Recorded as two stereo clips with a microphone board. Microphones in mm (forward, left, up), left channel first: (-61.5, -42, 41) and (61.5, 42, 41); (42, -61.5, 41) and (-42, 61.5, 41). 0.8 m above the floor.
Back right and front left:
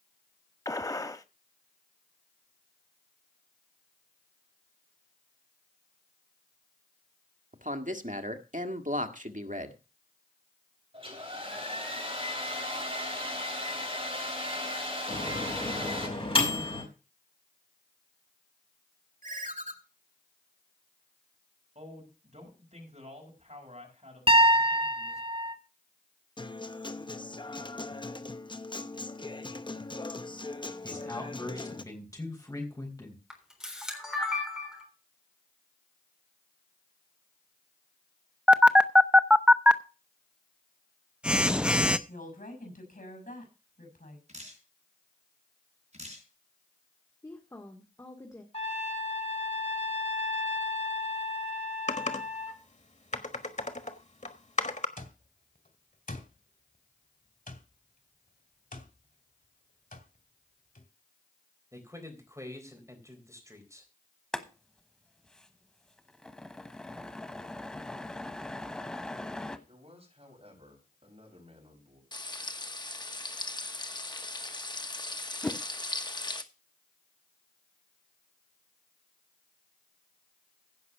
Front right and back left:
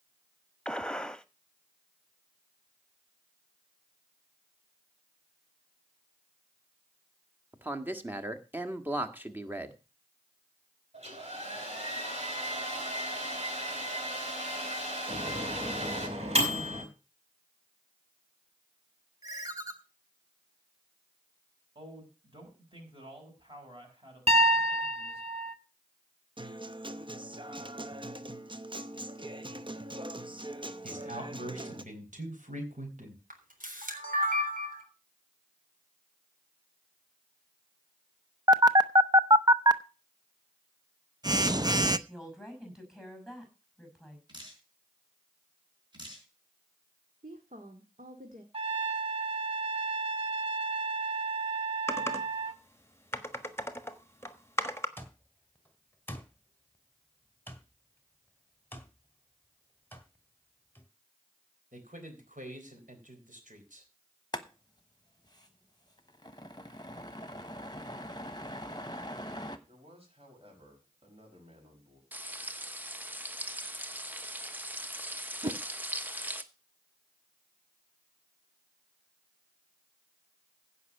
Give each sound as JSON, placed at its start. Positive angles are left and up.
{"t": 0.7, "sound": "a gunshot", "azimuth_deg": -130, "distance_m": 0.6}
{"t": 7.5, "sound": "a man speaking", "azimuth_deg": 50, "distance_m": 1.5}
{"t": 10.9, "sound": "a hair dryer", "azimuth_deg": 85, "distance_m": 6.0}
{"t": 15.1, "sound": "a microwave", "azimuth_deg": 165, "distance_m": 5.5}
{"t": 19.2, "sound": "a ringtone", "azimuth_deg": 60, "distance_m": 1.6}
{"t": 21.8, "sound": "a man speaking", "azimuth_deg": 70, "distance_m": 7.0}
{"t": 24.3, "sound": "a piano", "azimuth_deg": 85, "distance_m": 1.0}
{"t": 26.4, "sound": "a guitar", "azimuth_deg": 170, "distance_m": 0.8}
{"t": 30.8, "sound": "a man speaking", "azimuth_deg": 150, "distance_m": 4.0}
{"t": 33.3, "sound": "a camera shutter", "azimuth_deg": 120, "distance_m": 3.5}
{"t": 38.5, "sound": "a phone buzzing", "azimuth_deg": 110, "distance_m": 0.7}
{"t": 42.1, "sound": "a woman speaking", "azimuth_deg": -150, "distance_m": 6.5}
{"t": 44.3, "sound": "dripping", "azimuth_deg": 65, "distance_m": 4.0}
{"t": 47.2, "sound": "a woman speaking", "azimuth_deg": 145, "distance_m": 2.0}
{"t": 48.5, "sound": "a trumpet", "azimuth_deg": 170, "distance_m": 1.8}
{"t": 51.9, "sound": "typing on a keyboard", "azimuth_deg": -125, "distance_m": 1.3}
{"t": 55.0, "sound": "an alarm clock", "azimuth_deg": -130, "distance_m": 1.8}
{"t": 61.7, "sound": "a man speaking", "azimuth_deg": 105, "distance_m": 4.0}
{"t": 64.3, "sound": "boiling", "azimuth_deg": -65, "distance_m": 1.1}
{"t": 69.7, "sound": "a man speaking", "azimuth_deg": 80, "distance_m": 6.5}
{"t": 72.1, "sound": "frying", "azimuth_deg": -170, "distance_m": 1.1}
{"t": 75.4, "sound": "a whoosh", "azimuth_deg": 145, "distance_m": 0.5}